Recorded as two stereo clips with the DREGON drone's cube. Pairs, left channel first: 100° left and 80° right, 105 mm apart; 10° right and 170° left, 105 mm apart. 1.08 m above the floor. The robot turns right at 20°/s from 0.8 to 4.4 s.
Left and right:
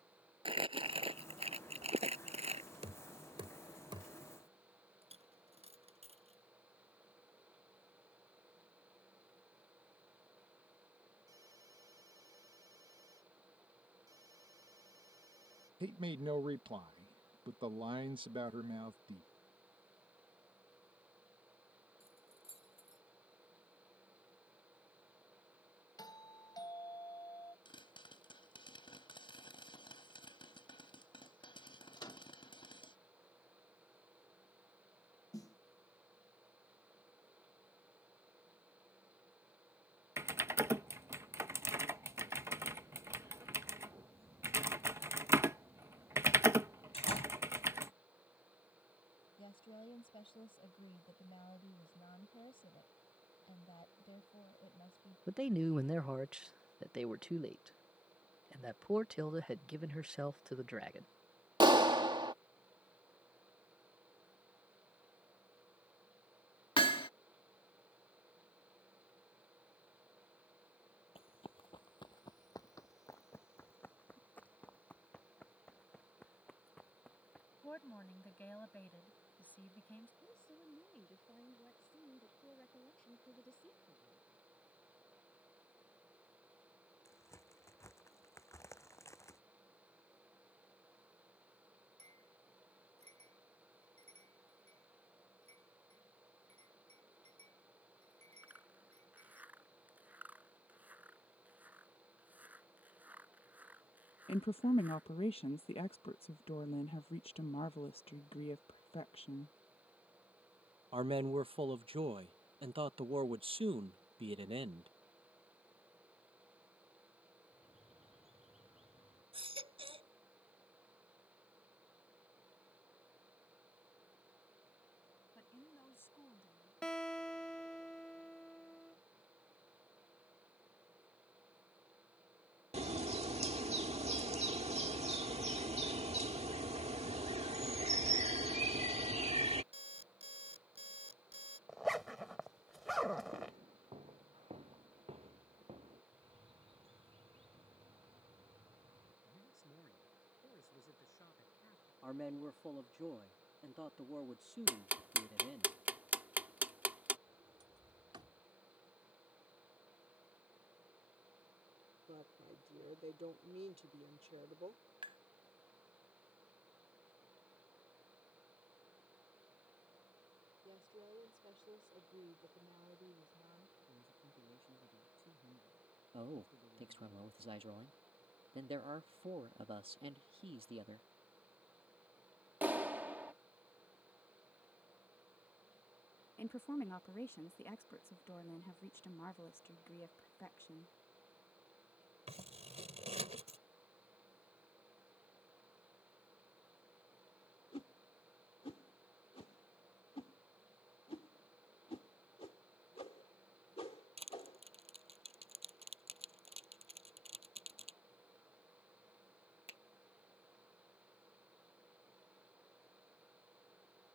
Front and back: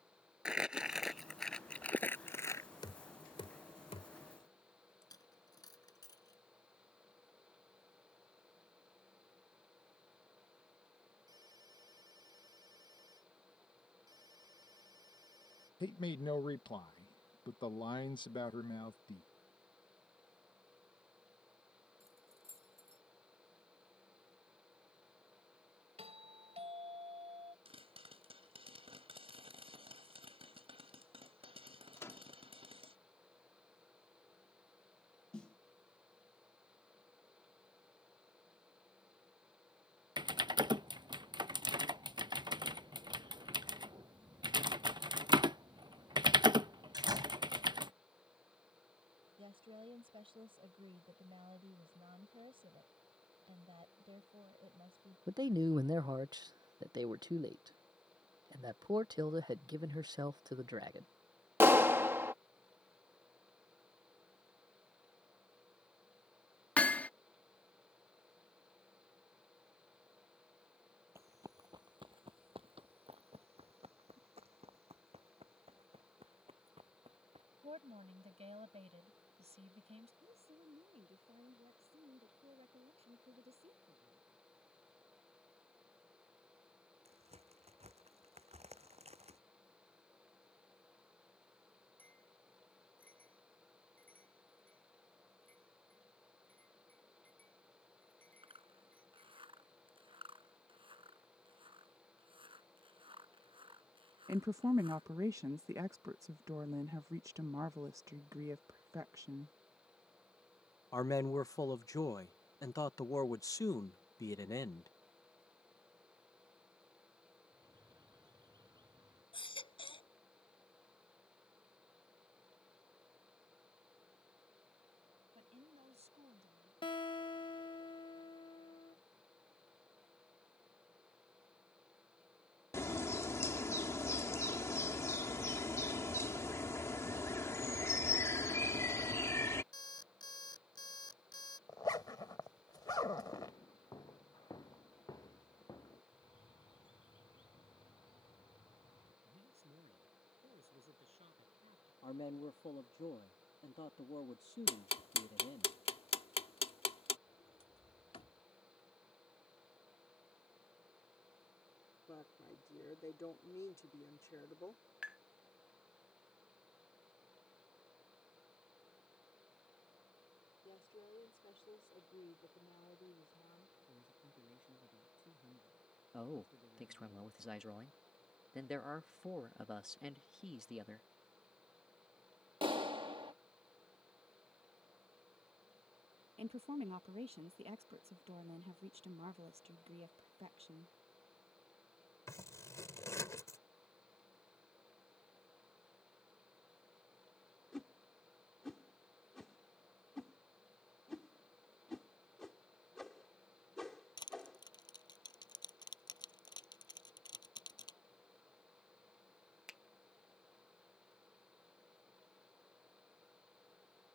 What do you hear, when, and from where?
0.5 s crumpling: 110° right; by 2.7 s 70° right
2.8 s knocking: 60° right; by 4.1 s 30° right
5.0 s a dropped coin: 65° right
11.3 s a ringtone: 135° right
15.8 s a man speaking: 50° right
22.0 s keys jangling: 110° left
26.0 s a doorbell: 150° left
27.6 s a pop: 140° left
32.0 s a microwave: 55° left
35.3 s a snare drum: 65° left
40.2 s typing on a keyboard: 140° right
46.9 s a door slam: 120° left
49.4 s a woman speaking: 135° left
55.3 s a man speaking: 155° right
61.6 s a clap: 120° right
66.8 s hammering: 65° left
71.2 s running footsteps: 110° left; by 77.5 s 170° right
77.6 s a woman speaking: 175° left
80.2 s a woman speaking: straight behind
87.0 s a crack: 165° left
92.0 s a bell: 80° right
98.4 s a zipper: 155° right
104.3 s a woman speaking: 115° left
110.9 s a man speaking: 65° right
117.5 s a bird: 120° left
119.3 s a baby crying: 45° right
125.3 s a woman speaking: 170° left
126.8 s a guitar: 20° left
132.7 s a bird: 75° right
139.7 s an alarm clock: 60° right
141.7 s a zipper: 10° left
143.3 s footsteps: 60° right; by 146.0 s 65° right
146.1 s a bird: 50° right
149.2 s a man speaking: 160° left
152.0 s a man speaking: 10° left
154.7 s ticking: 5° right
157.3 s a sliding door: 35° right
162.1 s a woman speaking: 75° right
165.0 s tapping: 110° right
170.6 s a woman speaking: 40° right
173.9 s a man speaking: 110° right
176.1 s a man speaking: 105° right
182.6 s a clap: 150° right
186.4 s a woman speaking: 165° left
192.3 s scissors: 75° right
197.7 s a whoosh: 75° left
204.2 s crushing: 60° right
209.7 s a finger snap: 85° left